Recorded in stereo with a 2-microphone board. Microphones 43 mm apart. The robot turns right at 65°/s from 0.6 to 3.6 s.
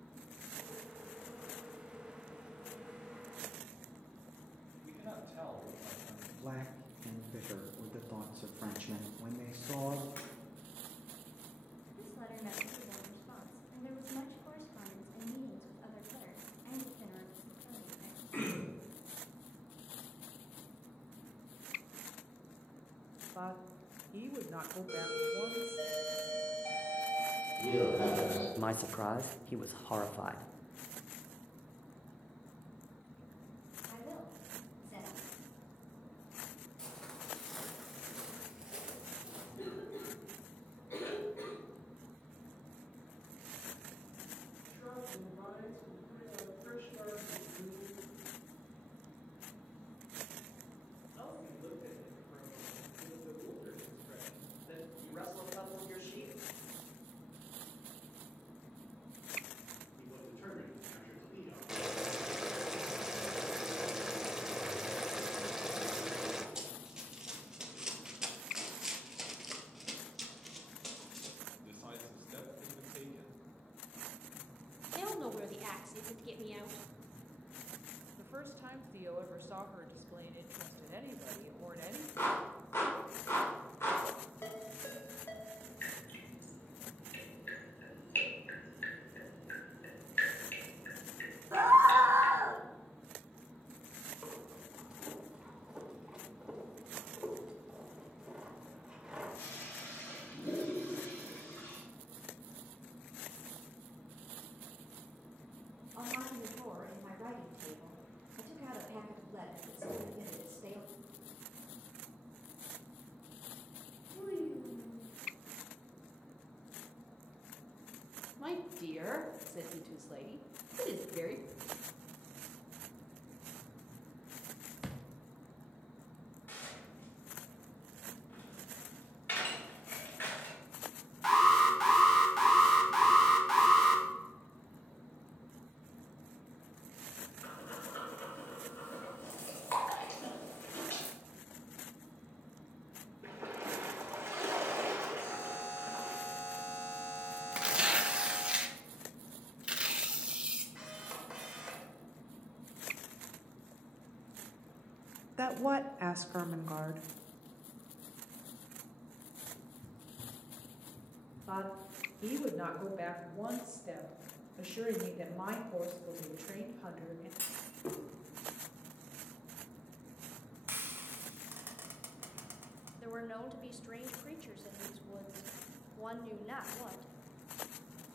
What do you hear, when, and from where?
4.8 s a man speaking: 60° right (ahead or behind), 2 m
6.3 s a man speaking: 35° right (ahead or behind), 0.7 m
10.2 s breaking glass: 55° left (ahead or behind), 3 m
12.0 s a woman speaking: 65° left (ahead or behind), 1.2 m
18.3 s throat clearing: 50° left (ahead or behind), 1.9 m
23.4 s a woman speaking: 60° right (ahead or behind), 0.7 m
24.9 s a doorbell: 80° left, 3.5 m
28.6 s a man speaking: 35° left (ahead or behind), 0.5 m
33.9 s a woman speaking: 65° left (ahead or behind), 2.5 m
36.8 s footsteps: 20° left (ahead or behind), 1.5 m; by 39.5 s 20° right (ahead or behind), 2.5 m
39.5 s a cough: 70° left (ahead or behind), 2.5 m
44.7 s a woman speaking: 70° left (ahead or behind), 4 m
51.2 s a woman speaking: 65° left (ahead or behind), 3.5 m
55.0 s a man speaking: 70° left (ahead or behind), 2.5 m
60.0 s a man speaking: 65° left (ahead or behind), 3.5 m
61.7 s boiling: 10° right (ahead or behind), 0.9 m
66.5 s running footsteps: 15° right (ahead or behind), 1.6 m; by 71.4 s 5° left (ahead or behind), 1.7 m
71.5 s a man speaking: 35° right (ahead or behind), 1.4 m
75.0 s a woman speaking: 5° right (ahead or behind), 1.0 m
78.2 s a woman speaking: 65° right (ahead or behind), 0.7 m
82.2 s a clap: 85° left, 2.5 m
84.4 s a ringtone: 75° left (ahead or behind), 1.9 m
85.8 s dripping: 50° left (ahead or behind), 3 m
91.5 s a scream: 70° right (ahead or behind), 1.0 m
94.2 s breathing: 15° right (ahead or behind), 1.7 m
99.4 s a toilet flushing: 90° left, 3.5 m
106.0 s a woman speaking: 60° right (ahead or behind), 1.3 m
109.8 s knocking: 90° left, 4 m
114.1 s a child speaking: 70° left (ahead or behind), 2.5 m
118.4 s a woman speaking: 5° right (ahead or behind), 0.7 m
121.5 s a thud: centre (ahead or behind), 0.5 m
126.5 s dishes clattering: 55° left (ahead or behind), 2.5 m
131.2 s an alarm: 5° left (ahead or behind), 1.3 m
137.4 s breathing: 65° left (ahead or behind), 3 m
143.2 s a splash: 70° right (ahead or behind), 1.5 m
145.2 s a buzzer: 70° left (ahead or behind), 2.5 m
147.5 s tearing paper: 25° right (ahead or behind), 0.7 m
150.8 s a camera shutter: 20° right (ahead or behind), 1.4 m
155.4 s a woman speaking: 75° right (ahead or behind), 0.5 m
159.4 s footsteps: 5° left (ahead or behind), 1.2 m; by 162.3 s 55° left (ahead or behind), 1.8 m
161.5 s a woman speaking: 20° right (ahead or behind), 1.5 m
167.4 s a clunk: 45° left (ahead or behind), 0.9 m
170.7 s frying: 55° right (ahead or behind), 0.7 m
173.0 s a woman speaking: 10° left (ahead or behind), 0.7 m